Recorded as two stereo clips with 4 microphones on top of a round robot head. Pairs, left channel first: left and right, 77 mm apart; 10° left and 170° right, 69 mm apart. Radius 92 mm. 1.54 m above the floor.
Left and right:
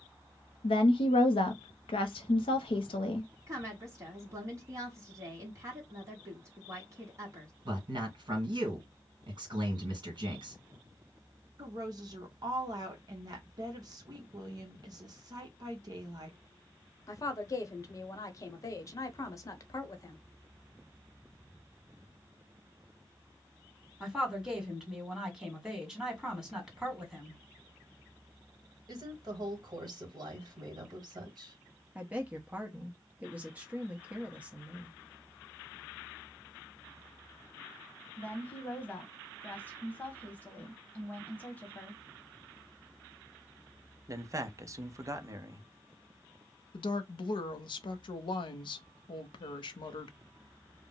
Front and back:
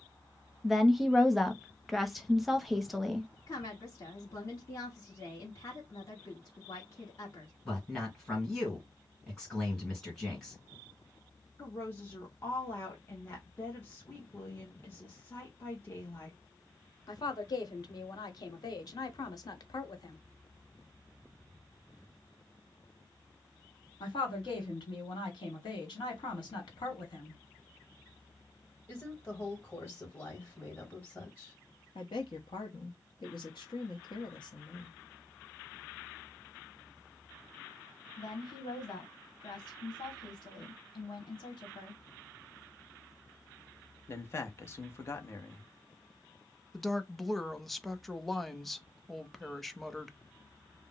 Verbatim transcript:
Then he rose up, dressed himself hastily. Comrade Bristow has blown into the office today in padded leather boots with white kid uppers. But not from you, exclaimed Mister Jenks. Her roses are all out, and that bed of Sweet William is a sight by daylight. My father gave him to me when I came of age, and I promised not to part with him. My father gave him to me when I came of age, and I promised not to part with him. Isn't the whole course of life made up of such? I beg your pardon. It was extremely careless in me. Then he rose up, dressed himself hastily, and went in search of her. In fact, I soon forgot Mary. The dark blur on the spectral lines, old Parrish muttered.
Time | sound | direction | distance
0.6 | a woman speaking | 100° left | 0.6 m
3.5 | a woman speaking | 40° right | 1.2 m
7.7 | a man speaking | 65° right | 1.5 m
11.6 | a woman speaking | 55° right | 0.9 m
17.1 | a woman speaking | 40° left | 0.8 m
24.0 | a woman speaking | 10° right | 1.5 m
28.9 | a woman speaking | 60° right | 1.5 m
31.9 | a woman speaking | 20° right | 0.7 m
38.2 | a woman speaking | 20° left | 1.1 m
44.1 | a man speaking | 40° right | 0.7 m
46.7 | a woman speaking | 100° left | 0.6 m